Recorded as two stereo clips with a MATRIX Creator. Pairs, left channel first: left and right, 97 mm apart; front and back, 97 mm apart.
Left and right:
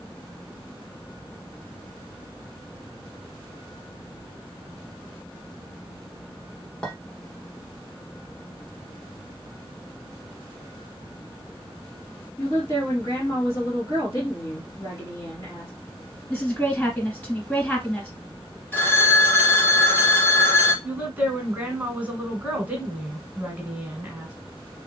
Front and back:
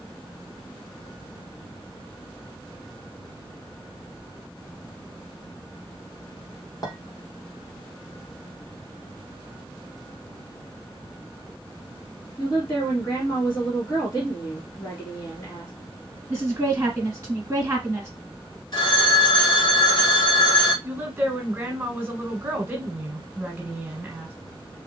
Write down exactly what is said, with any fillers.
You lived there when Grandma was a little girl, didn't you? Raggedy Ann asked. This is great happiness to me, great happiness. You lived there when Grandma was a little girl, didn't you? Raggedy Ann asked.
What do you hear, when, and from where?
6.8 s a clink: 15° left, 1.2 m
12.4 s a woman speaking: 50° left, 2 m
16.3 s a woman speaking: 140° left, 1.6 m
18.7 s a phone ringing: 25° left, 1.8 m
20.8 s a woman speaking: 140° right, 1.4 m